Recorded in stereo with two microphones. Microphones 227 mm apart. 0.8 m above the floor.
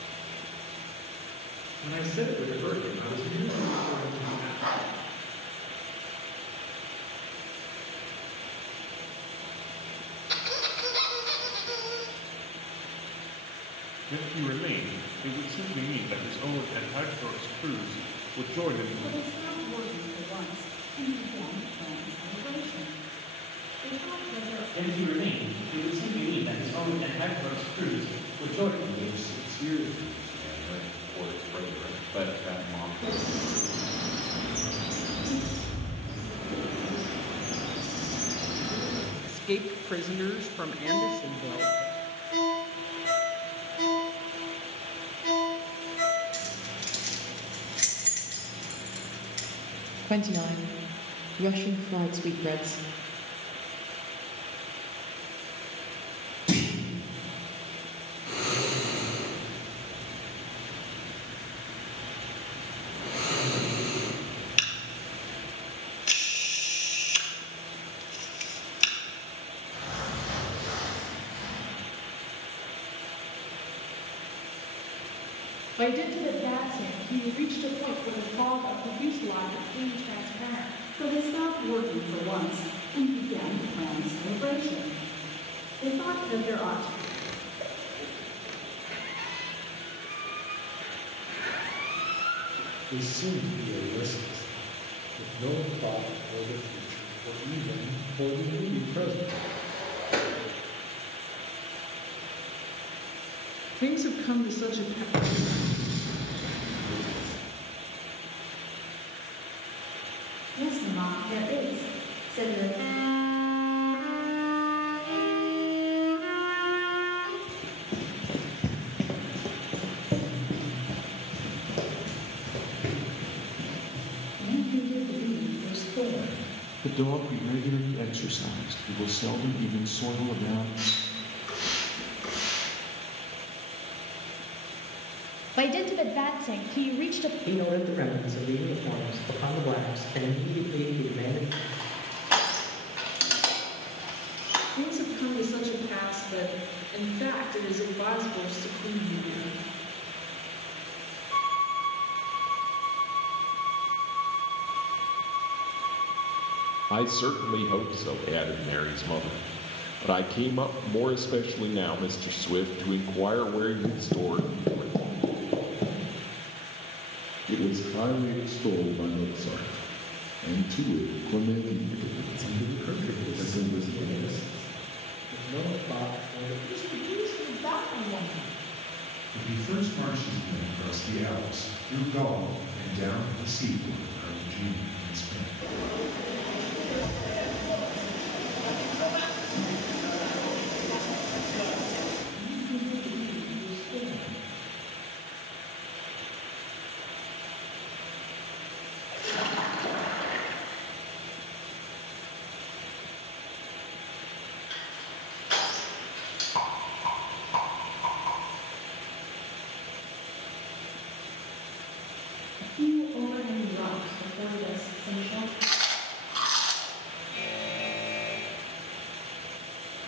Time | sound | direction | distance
1.8 | a man speaking | 70° right (ahead or behind) | 2 m
3.5 | writing | 65° right (ahead or behind) | 1.0 m
10.3 | a squeak | 50° right (ahead or behind) | 0.8 m
14.1 | a man speaking | 25° right (ahead or behind) | 0.8 m
19.0 | a woman speaking | 10° right (ahead or behind) | 1.6 m
24.7 | a man speaking | 25° right (ahead or behind) | 3.5 m
28.8 | a man speaking | 10° right (ahead or behind) | 1.6 m
33.0 | a bird | 55° right (ahead or behind) | 1.7 m
39.2 | a woman speaking | 5° left (ahead or behind) | 0.5 m
40.9 | a ringtone | 40° right (ahead or behind) | 3.5 m
46.3 | keys jangling | 50° right (ahead or behind) | 0.9 m
50.0 | a woman speaking | 35° right (ahead or behind) | 0.5 m
56.5 | a clunk | 20° right (ahead or behind) | 2.5 m
58.2 | snoring | 65° right (ahead or behind) | 3 m
64.6 | a camera shutter | 30° left (ahead or behind) | 0.7 m
69.7 | a zipper | 60° right (ahead or behind) | 4 m
75.8 | a woman speaking | 40° left (ahead or behind) | 1.9 m
81.0 | a woman speaking | 10° left (ahead or behind) | 2 m
87.0 | a squeak | 45° right (ahead or behind) | 0.6 m
92.9 | a man speaking | 55° right (ahead or behind) | 1.2 m
99.3 | a sliding door | 40° right (ahead or behind) | 1.4 m
103.8 | a woman speaking | 50° left (ahead or behind) | 0.8 m
105.1 | an explosion | 55° right (ahead or behind) | 0.7 m
110.6 | a woman speaking | 50° right (ahead or behind) | 1.9 m
112.8 | a violin | 70° right (ahead or behind) | 0.5 m
117.5 | running footsteps | 45° left (ahead or behind) | 1.1 m
124.4 | a woman speaking | 25° left (ahead or behind) | 1.3 m
126.8 | a man speaking | 25° left (ahead or behind) | 0.8 m
130.8 | a splash | centre (ahead or behind) | 3 m
135.6 | a woman speaking | 35° left (ahead or behind) | 0.5 m
137.5 | a man speaking | 45° left (ahead or behind) | 1.0 m
141.5 | crushing | 10° right (ahead or behind) | 1.4 m
144.8 | a woman speaking | 45° left (ahead or behind) | 1.3 m
151.3 | a violin | 10° left (ahead or behind) | 1.9 m
156.9 | a man speaking | 25° left (ahead or behind) | 0.5 m
163.8 | footsteps | 20° right (ahead or behind) | 0.8 m
167.5 | a man speaking | 35° left (ahead or behind) | 0.7 m
171.9 | a man speaking | 60° right (ahead or behind) | 1.0 m
173.2 | a man speaking | 20° right (ahead or behind) | 1.5 m
176.6 | a woman speaking | 15° left (ahead or behind) | 1.8 m
179.3 | a man speaking | 50° right (ahead or behind) | 1.8 m
185.6 | frying | 30° left (ahead or behind) | 0.9 m
192.3 | a woman speaking | 40° right (ahead or behind) | 2 m
199.1 | a splash | 40° left (ahead or behind) | 1.1 m
204.7 | crushing | 80° right | 2.5 m
206.6 | a rattle | 75° right (ahead or behind) | 3 m
212.6 | a woman speaking | 55° right (ahead or behind) | 1.4 m
215.6 | chewing | 80° right | 0.6 m
217.3 | a buzzer | 45° left (ahead or behind) | 0.9 m